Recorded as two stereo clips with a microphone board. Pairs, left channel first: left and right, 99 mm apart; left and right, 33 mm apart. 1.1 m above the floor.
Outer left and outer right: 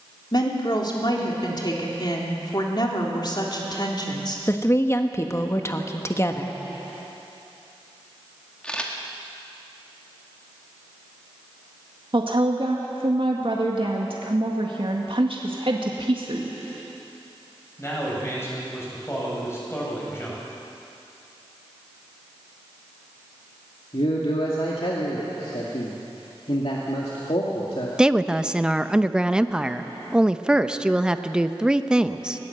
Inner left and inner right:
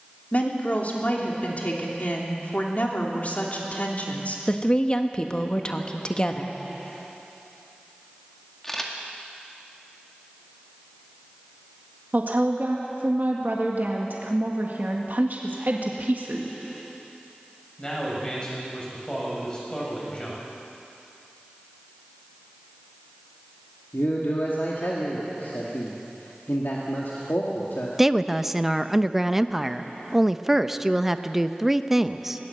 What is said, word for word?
Many girls might have been taken in, for never were such attentions. The three young people were talking together. I'll telegraph for my brother Dan to come over here and punch his head to pieces. Now advancement was to follow with a startling jump. You do as I tell you, said he, in that most awful tone. Stay with us in our underground empire. Only first you will have to do three things.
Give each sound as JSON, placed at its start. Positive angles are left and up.
{"t": 0.3, "sound": "a woman speaking", "side_deg": 45, "distance_m": 3.5}
{"t": 4.5, "sound": "a woman speaking", "side_deg": 25, "distance_m": 1.4}
{"t": 8.6, "sound": "a camera shutter", "side_deg": 10, "distance_m": 2.0}
{"t": 12.1, "sound": "a woman speaking", "side_deg": -60, "distance_m": 1.8}
{"t": 17.8, "sound": "a man speaking", "side_deg": 25, "distance_m": 7.5}
{"t": 23.9, "sound": "a man speaking", "side_deg": 65, "distance_m": 2.5}
{"t": 28.0, "sound": "a woman speaking", "side_deg": -10, "distance_m": 0.7}